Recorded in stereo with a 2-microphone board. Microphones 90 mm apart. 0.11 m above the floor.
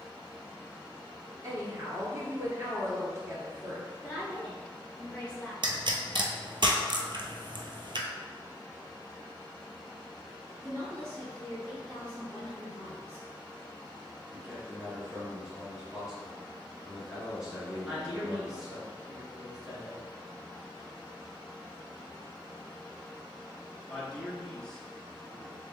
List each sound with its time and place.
1.4 s a woman speaking: 35° right (ahead or behind), 1.5 m
4.0 s a woman speaking: 15° left (ahead or behind), 1.1 m
5.6 s a pop: 65° right (ahead or behind), 0.6 m
10.6 s a woman speaking: 35° right (ahead or behind), 1.6 m
14.3 s a man speaking: 10° right (ahead or behind), 1.7 m
17.8 s a man speaking: 10° right (ahead or behind), 1.7 m
23.9 s a man speaking: 5° left (ahead or behind), 1.2 m